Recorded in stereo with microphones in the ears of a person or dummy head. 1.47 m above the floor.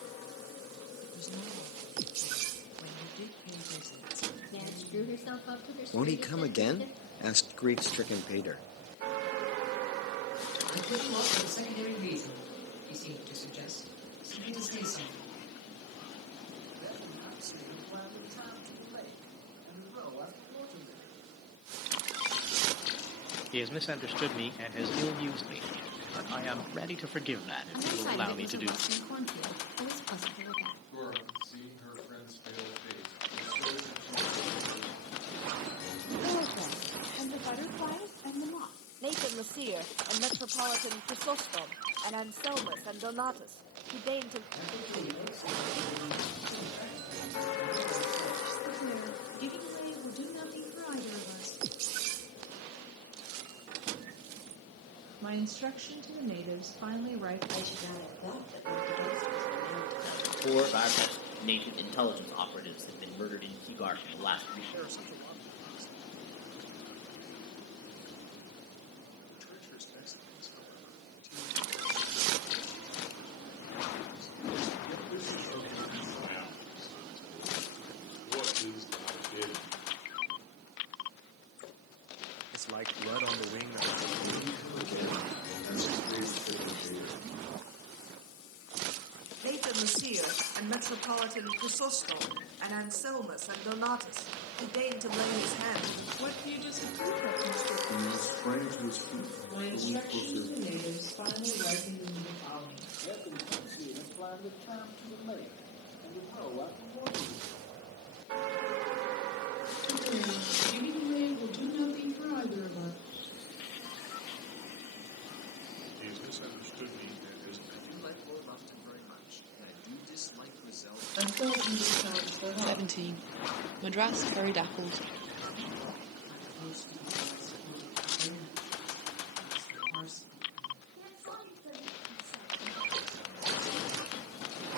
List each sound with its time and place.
1.0 s a woman speaking: 85° left, 1.9 m
4.5 s a woman speaking: 85° left, 1.6 m
5.9 s a man speaking: 80° left, 0.6 m
10.7 s a man speaking: 90° left, 8 m
16.7 s a man speaking: 80° right, 4.5 m
23.5 s a man speaking: 5° right (ahead or behind), 0.6 m
27.7 s a woman speaking: 85° left, 1.7 m
30.9 s a man speaking: 70° left (ahead or behind), 9 m
36.2 s a woman speaking: 35° left (ahead or behind), 1.2 m
39.0 s a woman speaking: 30° right (ahead or behind), 0.6 m
44.5 s a man speaking: 80° left, 7 m
48.6 s a woman speaking: 85° left, 2.5 m
55.2 s a woman speaking: 75° right (ahead or behind), 1.1 m
57.5 s a woman speaking: 50° left (ahead or behind), 7 m
60.0 s a man speaking: 35° left (ahead or behind), 1.7 m
64.7 s a man speaking: 70° right (ahead or behind), 1.1 m
69.3 s a man speaking: 85° left, 4 m
74.8 s a man speaking: 70° left (ahead or behind), 5 m
76.2 s a man speaking: 30° left (ahead or behind), 4.5 m
82.5 s a man speaking: 80° right, 0.8 m
84.2 s a man speaking: 70° left (ahead or behind), 7.5 m
89.4 s a woman speaking: 85° right, 2.5 m
96.2 s a woman speaking: 50° left (ahead or behind), 1.7 m
97.9 s a man speaking: 60° left (ahead or behind), 3.5 m
99.5 s a woman speaking: 40° left (ahead or behind), 5 m
103.0 s a man speaking: 25° left (ahead or behind), 3.5 m
109.9 s a woman speaking: 55° left (ahead or behind), 5.5 m
113.0 s a blender: 70° left (ahead or behind), 8.5 m
116.0 s a man speaking: 60° right (ahead or behind), 4 m
117.7 s a man speaking: 85° left, 3 m
121.2 s a woman speaking: 25° right (ahead or behind), 8 m
122.6 s a woman speaking: 35° right (ahead or behind), 0.6 m
126.3 s a woman speaking: 80° left, 9.5 m
131.0 s a woman speaking: 85° right, 3.5 m